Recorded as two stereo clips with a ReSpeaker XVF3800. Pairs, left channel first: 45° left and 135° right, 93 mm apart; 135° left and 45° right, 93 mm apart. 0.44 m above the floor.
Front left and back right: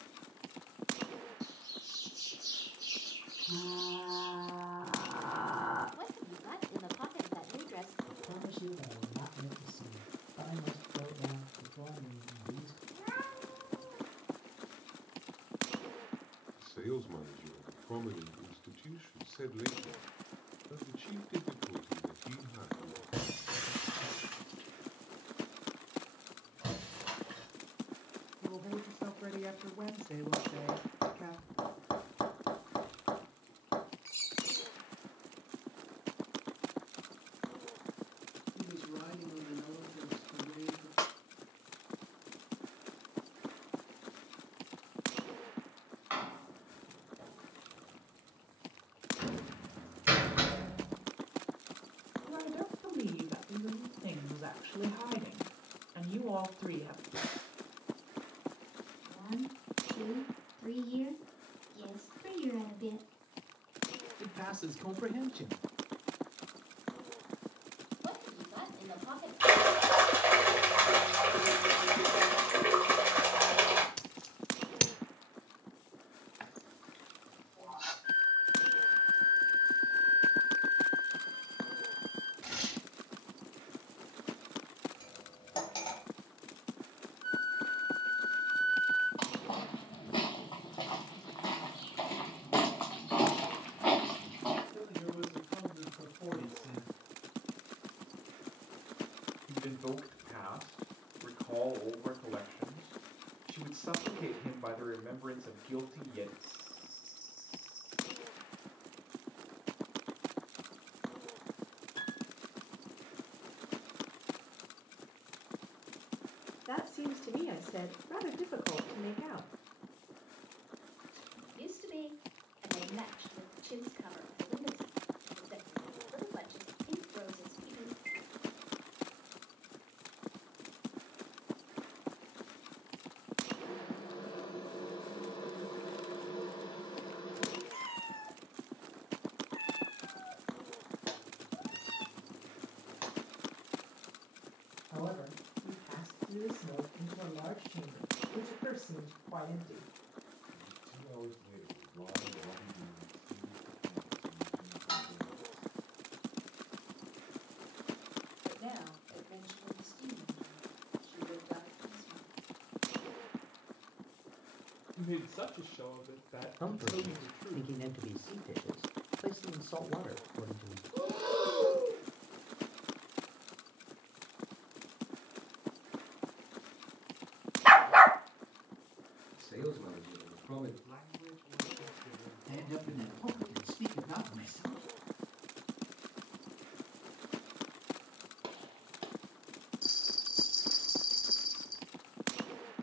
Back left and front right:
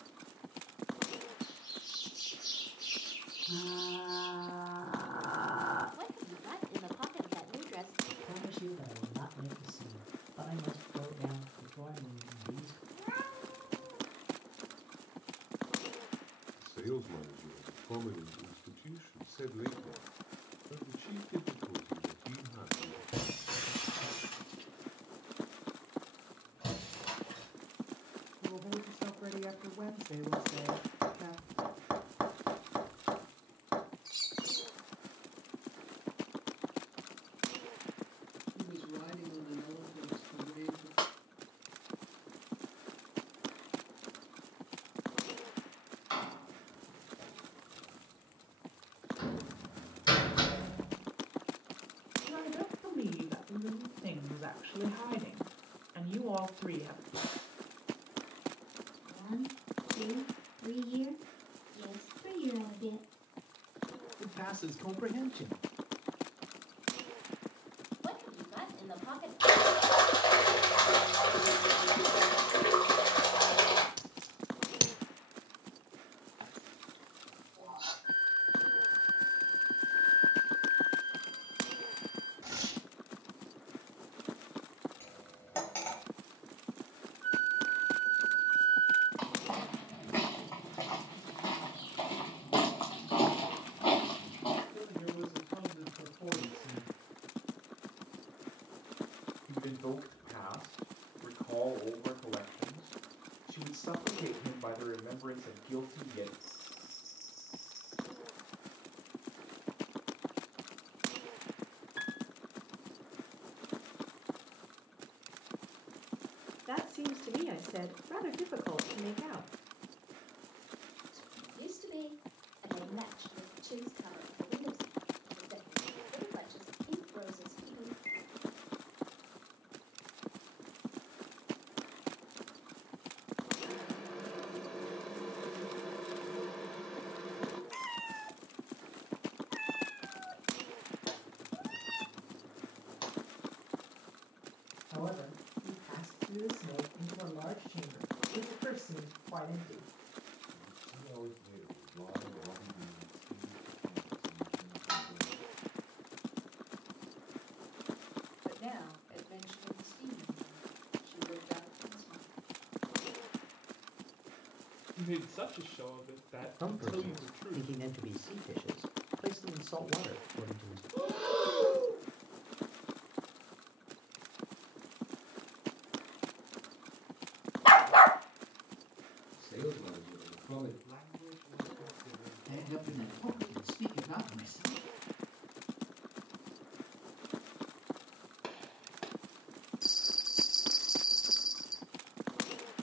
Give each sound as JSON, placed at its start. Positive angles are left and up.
{"t": 1.4, "sound": "a bird", "azimuth_deg": 180, "distance_m": 2.0}
{"t": 3.5, "sound": "frying", "azimuth_deg": 130, "distance_m": 4.5}
{"t": 6.0, "sound": "a woman speaking", "azimuth_deg": 15, "distance_m": 0.9}
{"t": 8.1, "sound": "a man speaking", "azimuth_deg": 40, "distance_m": 2.0}
{"t": 12.9, "sound": "a cat meowing", "azimuth_deg": 120, "distance_m": 2.5}
{"t": 16.6, "sound": "a man speaking", "azimuth_deg": 115, "distance_m": 0.9}
{"t": 23.1, "sound": "breaking glass", "azimuth_deg": 150, "distance_m": 3.5}
{"t": 28.4, "sound": "a woman speaking", "azimuth_deg": -70, "distance_m": 1.1}
{"t": 30.3, "sound": "tapping", "azimuth_deg": 30, "distance_m": 1.3}
{"t": 34.0, "sound": "a bird", "azimuth_deg": -10, "distance_m": 1.3}
{"t": 38.5, "sound": "a woman speaking", "azimuth_deg": 120, "distance_m": 4.5}
{"t": 41.0, "sound": "a snare drum", "azimuth_deg": 100, "distance_m": 0.6}
{"t": 46.1, "sound": "a door slam", "azimuth_deg": 160, "distance_m": 1.6}
{"t": 52.3, "sound": "a woman speaking", "azimuth_deg": -105, "distance_m": 1.4}
{"t": 57.1, "sound": "a crack", "azimuth_deg": 120, "distance_m": 1.9}
{"t": 59.0, "sound": "a woman speaking", "azimuth_deg": 140, "distance_m": 3.5}
{"t": 64.2, "sound": "a man speaking", "azimuth_deg": 175, "distance_m": 0.8}
{"t": 68.0, "sound": "a woman speaking", "azimuth_deg": -165, "distance_m": 2.0}
{"t": 69.4, "sound": "a splash", "azimuth_deg": 160, "distance_m": 0.9}
{"t": 74.0, "sound": "scissors", "azimuth_deg": -30, "distance_m": 0.6}
{"t": 76.4, "sound": "a running tap", "azimuth_deg": -40, "distance_m": 1.6}
{"t": 78.0, "sound": "a flute", "azimuth_deg": 110, "distance_m": 1.7}
{"t": 82.4, "sound": "tearing paper", "azimuth_deg": -60, "distance_m": 1.7}
{"t": 85.0, "sound": "cutlery clinking", "azimuth_deg": 70, "distance_m": 1.3}
{"t": 87.2, "sound": "a flute", "azimuth_deg": 65, "distance_m": 2.5}
{"t": 89.2, "sound": "footsteps", "azimuth_deg": 50, "distance_m": 1.5}
{"t": 94.7, "sound": "a man speaking", "azimuth_deg": 140, "distance_m": 2.5}
{"t": 99.5, "sound": "a man speaking", "azimuth_deg": 150, "distance_m": 2.0}
{"t": 106.4, "sound": "a bell", "azimuth_deg": -135, "distance_m": 1.5}
{"t": 112.0, "sound": "a piano", "azimuth_deg": 25, "distance_m": 0.8}
{"t": 116.7, "sound": "a woman speaking", "azimuth_deg": 20, "distance_m": 0.9}
{"t": 121.1, "sound": "a woman speaking", "azimuth_deg": -65, "distance_m": 1.8}
{"t": 128.1, "sound": "a microwave", "azimuth_deg": 145, "distance_m": 0.7}
{"t": 133.6, "sound": "boiling", "azimuth_deg": 50, "distance_m": 1.1}
{"t": 137.7, "sound": "a cat meowing", "azimuth_deg": 50, "distance_m": 0.6}
{"t": 141.1, "sound": "a drawer", "azimuth_deg": 155, "distance_m": 1.6}
{"t": 144.9, "sound": "a man speaking", "azimuth_deg": 90, "distance_m": 2.5}
{"t": 150.5, "sound": "a man speaking", "azimuth_deg": 95, "distance_m": 2.5}
{"t": 154.9, "sound": "dishes clattering", "azimuth_deg": 40, "distance_m": 1.6}
{"t": 158.4, "sound": "a woman speaking", "azimuth_deg": -155, "distance_m": 2.0}
{"t": 165.0, "sound": "a woman speaking", "azimuth_deg": 45, "distance_m": 0.9}
{"t": 166.6, "sound": "a man speaking", "azimuth_deg": 10, "distance_m": 0.7}
{"t": 170.9, "sound": "breathing", "azimuth_deg": -130, "distance_m": 1.6}
{"t": 177.7, "sound": "a dog barking", "azimuth_deg": 145, "distance_m": 0.6}
{"t": 179.3, "sound": "a man speaking", "azimuth_deg": 120, "distance_m": 4.0}
{"t": 180.8, "sound": "a man speaking", "azimuth_deg": 125, "distance_m": 4.5}
{"t": 182.5, "sound": "a man speaking", "azimuth_deg": 115, "distance_m": 3.5}
{"t": 188.4, "sound": "a gunshot", "azimuth_deg": -140, "distance_m": 0.7}
{"t": 189.8, "sound": "a bell", "azimuth_deg": -125, "distance_m": 0.5}